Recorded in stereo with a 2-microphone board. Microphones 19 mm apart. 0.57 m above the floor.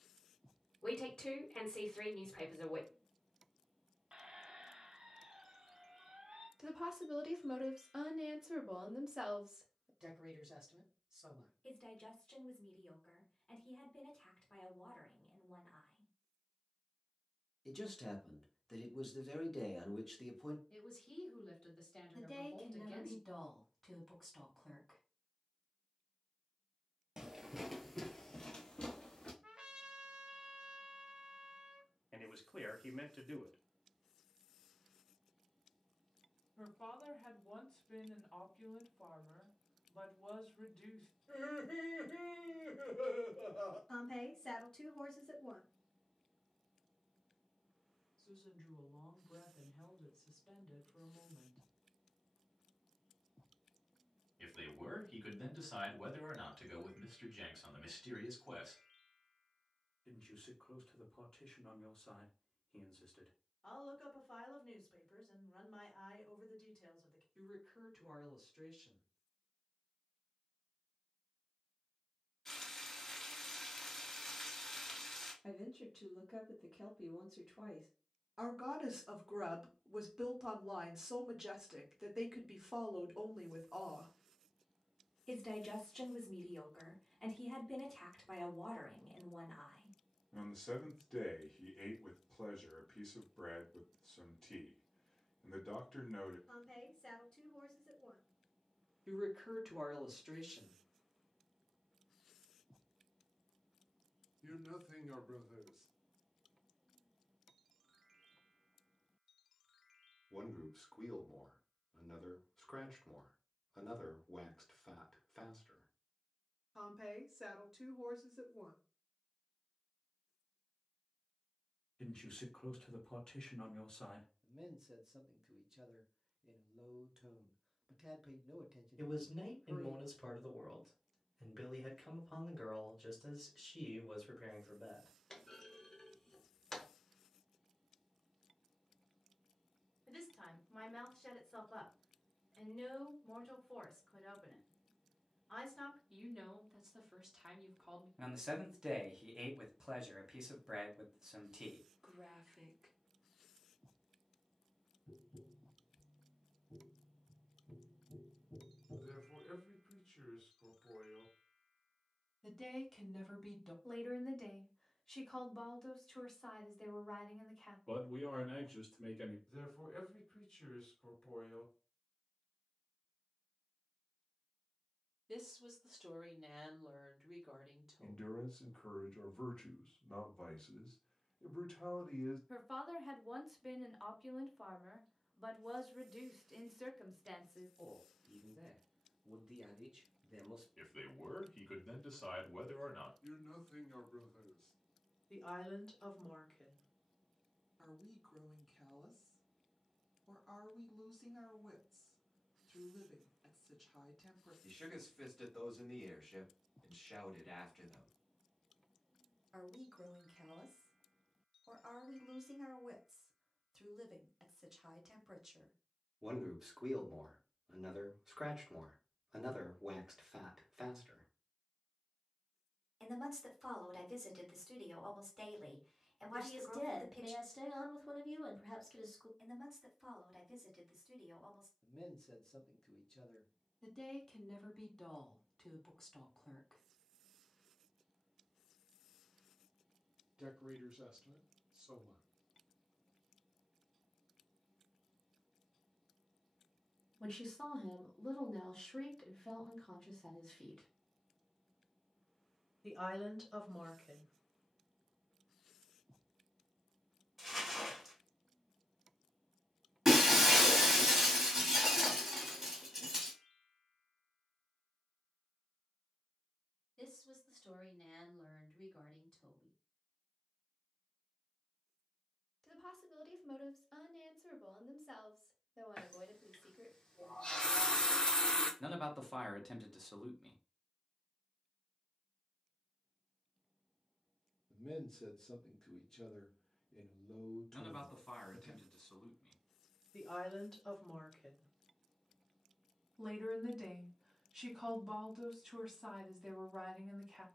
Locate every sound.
0.8 s a woman speaking: 35° left (ahead or behind), 1.3 m
4.1 s a squeak: 55° right (ahead or behind), 0.5 m
6.6 s a woman speaking: 25° right (ahead or behind), 0.7 m
10.0 s a man speaking: 40° right (ahead or behind), 1.4 m
11.6 s a woman speaking: 60° left (ahead or behind), 1.4 m
17.6 s a man speaking: 10° left (ahead or behind), 0.8 m
20.7 s a woman speaking: 50° left (ahead or behind), 1.5 m
22.1 s a woman speaking: centre (ahead or behind), 1.7 m
27.2 s footsteps: 30° right (ahead or behind), 0.7 m; by 29.3 s 65° left (ahead or behind), 1.2 m
29.4 s a trumpet: 55° right (ahead or behind), 0.5 m
32.1 s a man speaking: 20° left (ahead or behind), 0.6 m
36.6 s a woman speaking: 60° left (ahead or behind), 1.2 m
41.3 s laughter: 55° left (ahead or behind), 1.7 m
43.9 s a woman speaking: 35° left (ahead or behind), 1.1 m
48.2 s a woman speaking: 55° left (ahead or behind), 1.7 m
54.4 s a man speaking: 5° right (ahead or behind), 1.8 m
60.0 s a man speaking: 35° left (ahead or behind), 1.1 m
63.6 s a woman speaking: 45° left (ahead or behind), 1.7 m
67.3 s a man speaking: 10° right (ahead or behind), 1.8 m
72.5 s frying: 20° left (ahead or behind), 1.1 m
75.4 s a woman speaking: 10° left (ahead or behind), 0.9 m
78.4 s a woman speaking: 25° right (ahead or behind), 0.8 m
85.3 s a woman speaking: 5° left (ahead or behind), 1.3 m
90.3 s a man speaking: 20° left (ahead or behind), 1.0 m
96.5 s a woman speaking: 35° left (ahead or behind), 1.5 m
99.1 s a man speaking: 15° right (ahead or behind), 0.9 m
104.4 s a man speaking: 20° right (ahead or behind), 0.6 m
110.3 s a man speaking: 20° left (ahead or behind), 0.9 m
116.8 s a woman speaking: 15° right (ahead or behind), 0.6 m
122.0 s a man speaking: 40° left (ahead or behind), 1.1 m
124.4 s a man speaking: 25° right (ahead or behind), 0.7 m
129.0 s a man speaking: centre (ahead or behind), 1.6 m
135.3 s a clunk: 30° left (ahead or behind), 0.6 m
140.1 s a woman speaking: 35° left (ahead or behind), 1.4 m
146.1 s a woman speaking: 15° right (ahead or behind), 0.8 m
148.2 s a man speaking: 30° right (ahead or behind), 0.9 m
152.0 s a woman speaking: 20° right (ahead or behind), 1.0 m
155.1 s tapping: 30° left (ahead or behind), 0.9 m
159.0 s a man speaking: 35° left (ahead or behind), 1.5 m
162.4 s a woman speaking: 15° left (ahead or behind), 0.9 m
163.8 s a woman speaking: 30° left (ahead or behind), 1.3 m
167.9 s a man speaking: 5° left (ahead or behind), 1.2 m
169.5 s a man speaking: 55° left (ahead or behind), 2.0 m
175.3 s a woman speaking: 10° right (ahead or behind), 1.2 m
178.0 s a man speaking: 40° left (ahead or behind), 1.0 m
182.5 s a woman speaking: centre (ahead or behind), 0.6 m
187.8 s a man speaking: 40° right (ahead or behind), 1.5 m
190.8 s a man speaking: 25° left (ahead or behind), 1.2 m
193.2 s a man speaking: 25° left (ahead or behind), 1.5 m
195.3 s a woman speaking: 30° left (ahead or behind), 0.9 m
197.8 s a woman speaking: 5° left (ahead or behind), 1.3 m
204.6 s a man speaking: 15° left (ahead or behind), 1.4 m
209.5 s a woman speaking: 15° right (ahead or behind), 0.7 m
216.2 s a man speaking: 20° right (ahead or behind), 1.0 m
223.0 s a woman speaking: 5° right (ahead or behind), 1.5 m
226.3 s a woman speaking: 15° left (ahead or behind), 1.4 m
229.4 s a woman speaking: 5° right (ahead or behind), 2.0 m
231.8 s a man speaking: 35° left (ahead or behind), 0.8 m
233.8 s a woman speaking: 30° left (ahead or behind), 1.1 m
240.4 s a man speaking: 45° right (ahead or behind), 1.0 m
247.2 s a woman speaking: 40° left (ahead or behind), 1.1 m
252.8 s a woman speaking: 5° left (ahead or behind), 1.0 m
257.4 s crumpling: 5° right (ahead or behind), 1.8 m
260.1 s breaking glass: 20° right (ahead or behind), 1.2 m
267.0 s a woman speaking: 40° left (ahead or behind), 1.7 m
272.6 s a woman speaking: 20° left (ahead or behind), 0.9 m
276.0 s a running tap: 50° left (ahead or behind), 0.6 m
278.8 s a man speaking: 10° left (ahead or behind), 0.6 m
284.7 s a man speaking: 30° left (ahead or behind), 0.8 m
287.7 s a man speaking: 65° left (ahead or behind), 1.9 m
290.1 s a woman speaking: 25° left (ahead or behind), 0.9 m
293.2 s a woman speaking: 25° right (ahead or behind), 1.2 m